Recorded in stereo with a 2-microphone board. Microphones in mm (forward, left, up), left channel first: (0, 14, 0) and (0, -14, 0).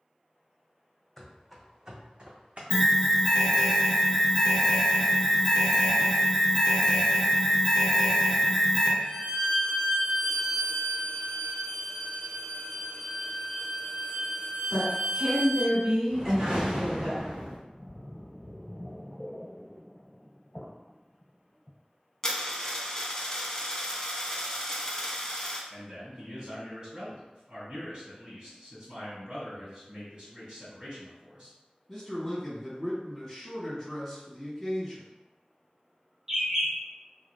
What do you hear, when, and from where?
1.2 s running footsteps: 10° left (ahead or behind), 0.6 m; by 2.6 s 55° right (ahead or behind), 0.8 m
2.7 s an alarm: 10° left (ahead or behind), 1.0 m
9.0 s a violin: 30° left (ahead or behind), 1.0 m
14.7 s a woman speaking: 20° right (ahead or behind), 1.7 m
16.1 s a whoosh: 45° right (ahead or behind), 1.2 m
17.6 s a splash: 80° left, 1.0 m
22.2 s a dropped coin: 25° left (ahead or behind), 0.5 m
25.7 s a man speaking: 35° right (ahead or behind), 1.8 m
31.9 s a man speaking: centre (ahead or behind), 2.0 m
36.3 s a bird: 20° right (ahead or behind), 0.9 m